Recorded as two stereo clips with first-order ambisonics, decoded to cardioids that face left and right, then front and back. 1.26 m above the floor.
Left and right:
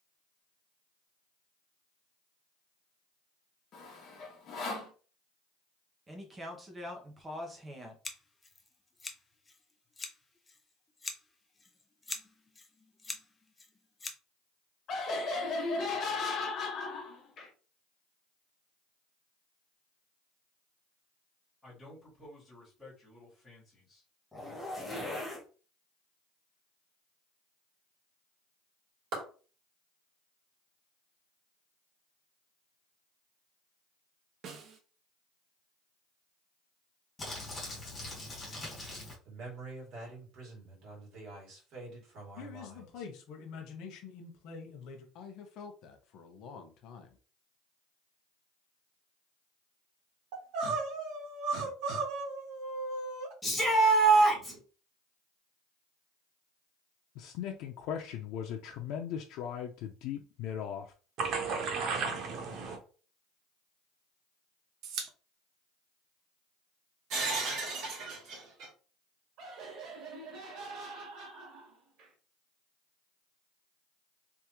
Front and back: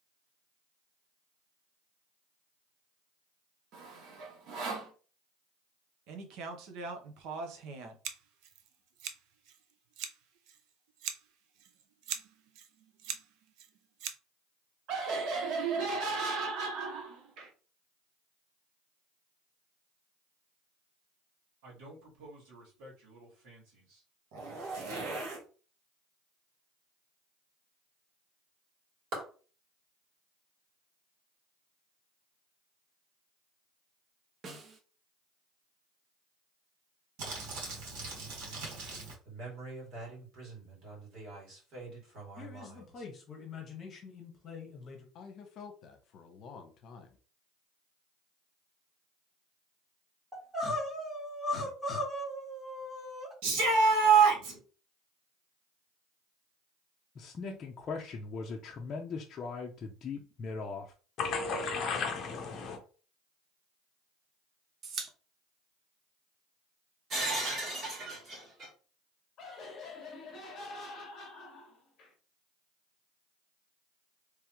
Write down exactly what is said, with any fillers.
And he counts it out in Pa's hand. I don't propose to respect your little fancies. The memory of that imprisonment under the ice faded from our Here minds. Here is the place where imagination in play and later... I have felt that for a long time. Shit! The snick in question was a tremendous drive to deep mid-off.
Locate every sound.
3.7 s sawing: 145° left, 1.3 m
6.1 s a man speaking: 165° right, 0.9 m
8.1 s scissors: 170° left, 0.5 m
14.9 s laughter: 150° left, 1.3 m
21.6 s a man speaking: straight behind, 2 m
24.3 s a zipper: straight behind, 1.5 m
29.1 s a clap: 130° right, 2.5 m
34.4 s a snare drum: 125° right, 0.7 m
37.2 s crumpling: 165° left, 2.5 m
39.2 s a man speaking: 130° right, 2.5 m
42.4 s a man speaking: 60° left, 0.9 m
45.1 s a man speaking: 45° left, 0.9 m
50.3 s crying: 100° right, 1.7 m
53.4 s a shout: 175° left, 2.5 m
57.1 s a man speaking: 60° left, 0.5 m
61.2 s a splash: 50° right, 0.8 m
64.8 s a pop: 125° right, 0.7 m
67.1 s breaking glass: 125° right, 1.6 m
69.4 s laughter: 65° right, 1.5 m